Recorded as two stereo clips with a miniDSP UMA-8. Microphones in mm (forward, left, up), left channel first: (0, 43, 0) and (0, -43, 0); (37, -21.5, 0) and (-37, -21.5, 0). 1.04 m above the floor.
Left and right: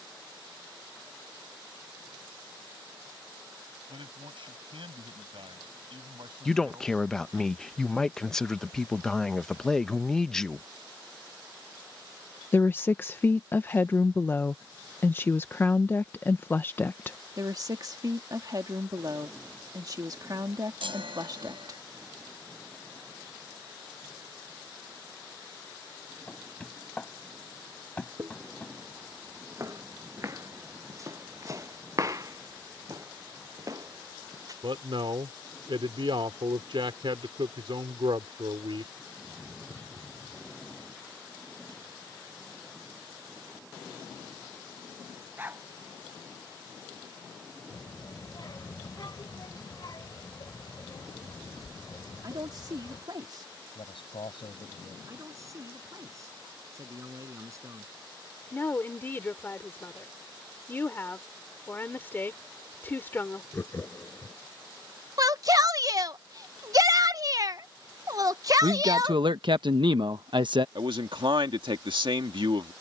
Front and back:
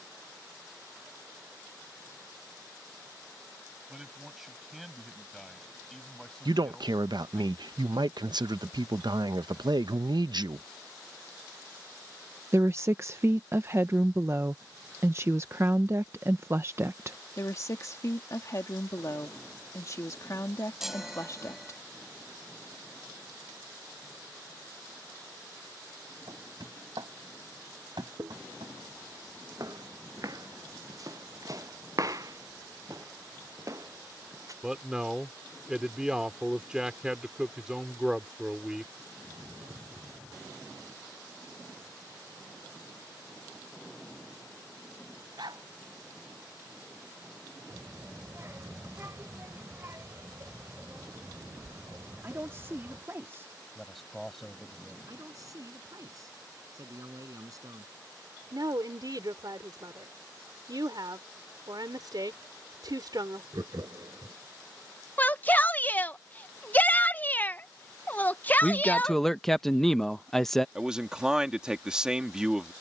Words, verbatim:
But if once you can be hypnotized, even by someone You don't else, care about me. You might consider the people dying of the plague who need you. There were six feet of headroom below, and she was crown-decked and flush-decked. There were six feet of headroom below, and she was crown-decked and flush-decked. But no, it'd be awful if Jack had to cook his own grub for a week. I don't see the place. Let us cross over to it. I don't see the place, said the young lady on the stone. No, indeed, replied his mother. You have, or I mistake, too strong a... We'll kill you! Get out here! We'll kill We've you! We've got to alert Captain Nemo, I said. I was inclined to take the same view of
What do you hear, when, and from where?
3.9 s a man speaking: 95° right; by 7.5 s 75° right
6.5 s a man speaking: 175° left
12.5 s a woman speaking: 145° left
17.4 s a woman speaking: 45° right
20.8 s a chime: 95° right
26.3 s knocking: 165° left
28.2 s footsteps: 145° right; by 34.5 s 135° right
34.6 s a man speaking: 100° right
39.2 s a whoosh: 175° right
45.4 s a dog barking: 155° right
47.7 s a child speaking: 130° left
52.2 s a man speaking: 125° right
53.8 s a man speaking: 90° left
55.1 s a man speaking: 140° right
58.5 s a woman speaking: 155° left
63.5 s laughter: 150° left
65.2 s a shout: 60° right
68.6 s a man speaking: 85° right
70.8 s a man speaking: 100° right